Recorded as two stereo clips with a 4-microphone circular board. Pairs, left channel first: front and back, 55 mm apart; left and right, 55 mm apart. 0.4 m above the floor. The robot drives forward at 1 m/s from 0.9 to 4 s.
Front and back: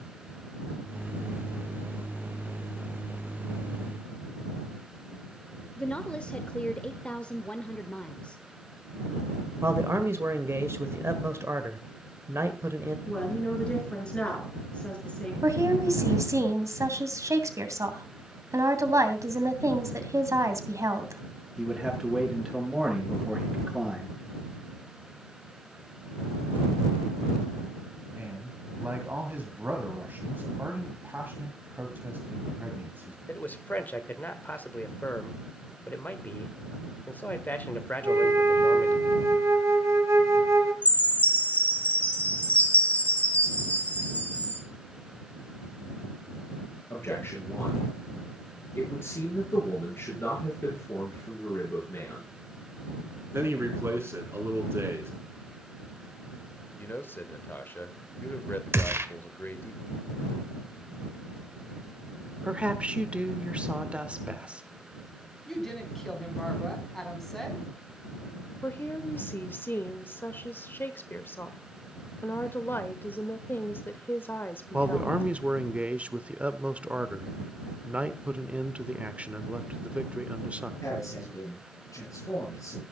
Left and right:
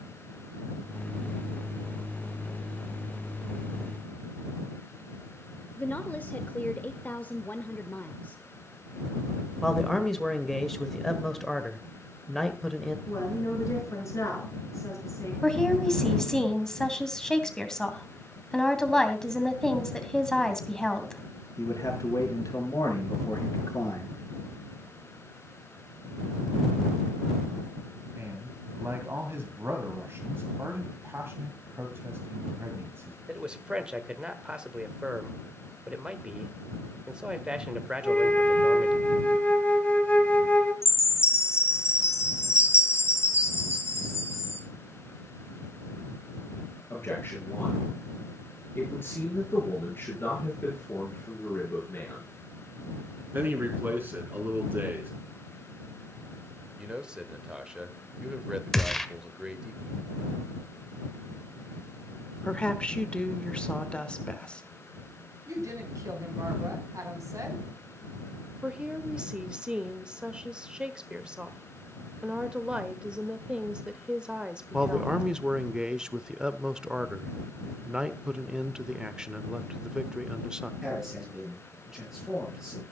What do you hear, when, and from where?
5.8 s a woman speaking: 55° left, 0.9 m
9.6 s a man speaking: 175° left, 1.4 m
13.1 s a woman speaking: 70° left, 5 m
15.4 s a woman speaking: 170° left, 2.5 m
21.6 s a man speaking: 95° left, 6.5 m
28.2 s a man speaking: 130° right, 2.5 m
33.3 s a man speaking: 25° right, 1.7 m
38.0 s a flute: 155° left, 2 m
40.8 s a chime: 60° left, 3 m
46.9 s a man speaking: 45° left, 6.5 m
53.3 s a man speaking: 140° right, 4.5 m
56.8 s a man speaking: 25° right, 1.5 m
58.7 s a gunshot: 175° left, 1.4 m
62.4 s a woman speaking: 140° left, 1.5 m
65.5 s a woman speaking: 85° right, 4 m
68.6 s a woman speaking: 25° right, 1.0 m
74.7 s a man speaking: 150° right, 0.9 m
80.8 s a man speaking: 10° right, 7.5 m